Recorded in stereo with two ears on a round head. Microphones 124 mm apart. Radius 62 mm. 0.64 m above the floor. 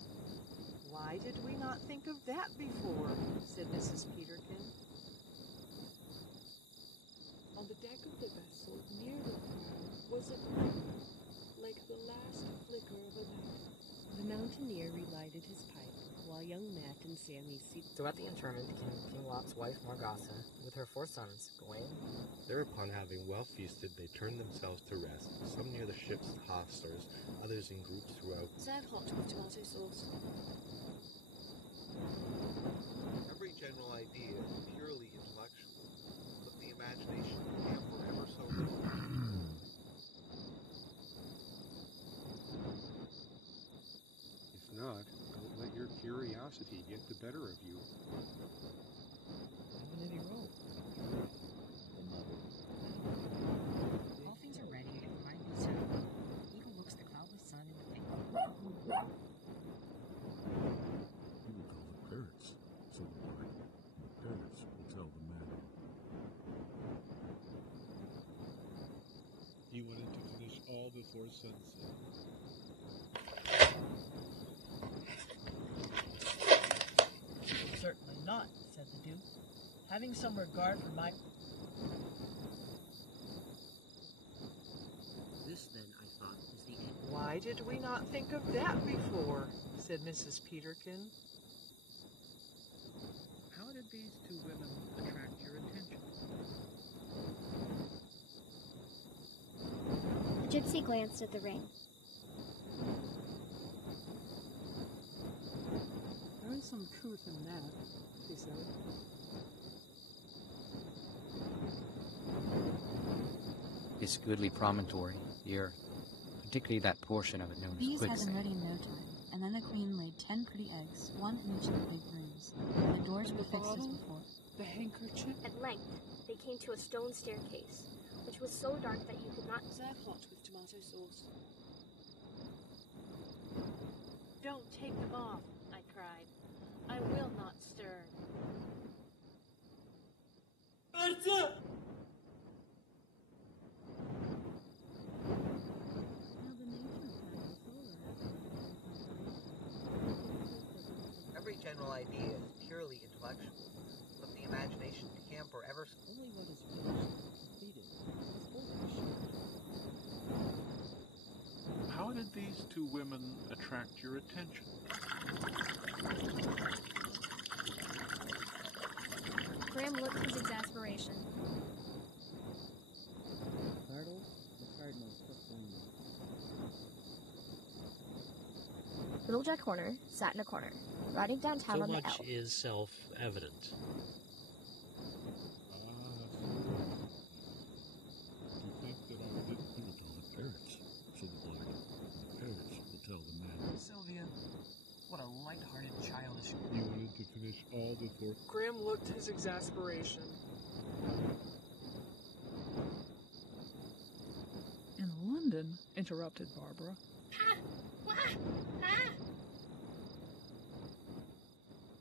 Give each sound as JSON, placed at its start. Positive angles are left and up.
{"t": 0.8, "sound": "a woman speaking", "side_deg": -20}
{"t": 7.6, "sound": "a woman speaking", "side_deg": 55}
{"t": 14.1, "sound": "a woman speaking", "side_deg": -15}
{"t": 18.0, "sound": "a man speaking", "side_deg": 25}
{"t": 22.5, "sound": "a man speaking", "side_deg": -65}
{"t": 28.6, "sound": "a woman speaking", "side_deg": -70}
{"t": 33.3, "sound": "a man speaking", "side_deg": 60}
{"t": 38.5, "sound": "throat clearing", "side_deg": -15}
{"t": 44.5, "sound": "a man speaking", "side_deg": -5}
{"t": 49.8, "sound": "a man speaking", "side_deg": -80}
{"t": 54.2, "sound": "a man speaking", "side_deg": -80}
{"t": 58.1, "sound": "a dog barking", "side_deg": -25}
{"t": 61.5, "sound": "a man speaking", "side_deg": 30}
{"t": 69.7, "sound": "a man speaking", "side_deg": -85}
{"t": 73.2, "sound": "tearing paper", "side_deg": -50}
{"t": 77.8, "sound": "a woman speaking", "side_deg": 60}
{"t": 85.4, "sound": "a man speaking", "side_deg": -75}
{"t": 87.0, "sound": "a woman speaking", "side_deg": -10}
{"t": 93.5, "sound": "a man speaking", "side_deg": 5}
{"t": 100.4, "sound": "a woman speaking", "side_deg": 45}
{"t": 106.4, "sound": "a woman speaking", "side_deg": -20}
{"t": 114.0, "sound": "a man speaking", "side_deg": 30}
{"t": 117.7, "sound": "a woman speaking", "side_deg": -30}
{"t": 123.2, "sound": "a woman speaking", "side_deg": -50}
{"t": 125.4, "sound": "a woman speaking", "side_deg": 15}
{"t": 129.7, "sound": "a woman speaking", "side_deg": -60}
{"t": 134.4, "sound": "a woman speaking", "side_deg": 10}
{"t": 140.9, "sound": "a scream", "side_deg": 35}
{"t": 146.4, "sound": "a woman speaking", "side_deg": 45}
{"t": 151.3, "sound": "a man speaking", "side_deg": 5}
{"t": 156.1, "sound": "a man speaking", "side_deg": -80}
{"t": 161.9, "sound": "a man speaking", "side_deg": -5}
{"t": 164.9, "sound": "dripping", "side_deg": -10}
{"t": 169.7, "sound": "a woman speaking", "side_deg": 5}
{"t": 173.9, "sound": "a man speaking", "side_deg": -30}
{"t": 179.3, "sound": "a woman speaking", "side_deg": -25}
{"t": 181.7, "sound": "a man speaking", "side_deg": -60}
{"t": 185.7, "sound": "a man speaking", "side_deg": -80}
{"t": 189.8, "sound": "a man speaking", "side_deg": -60}
{"t": 193.8, "sound": "a man speaking", "side_deg": 20}
{"t": 196.7, "sound": "a man speaking", "side_deg": -85}
{"t": 198.4, "sound": "a woman speaking", "side_deg": 20}
{"t": 205.0, "sound": "a woman speaking", "side_deg": -5}
{"t": 207.3, "sound": "a scream", "side_deg": -65}